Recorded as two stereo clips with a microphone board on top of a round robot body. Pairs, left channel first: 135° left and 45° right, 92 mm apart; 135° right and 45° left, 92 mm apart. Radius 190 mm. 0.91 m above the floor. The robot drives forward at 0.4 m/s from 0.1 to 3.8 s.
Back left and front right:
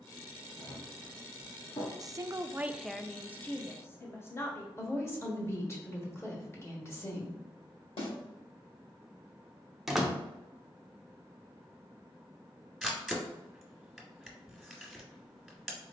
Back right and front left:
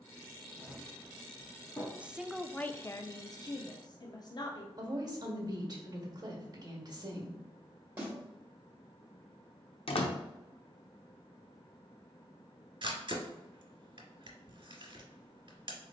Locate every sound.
0.6 s running footsteps: straight behind, 1.5 m; by 1.9 s 150° left, 1.8 m
2.0 s a woman speaking: 25° right, 0.5 m; by 4.7 s 165° right, 0.7 m
4.8 s a woman speaking: 80° left, 1.4 m
8.0 s a snare drum: 120° left, 1.9 m
9.9 s a door slam: 135° right, 0.7 m
12.8 s a camera shutter: 45° left, 1.5 m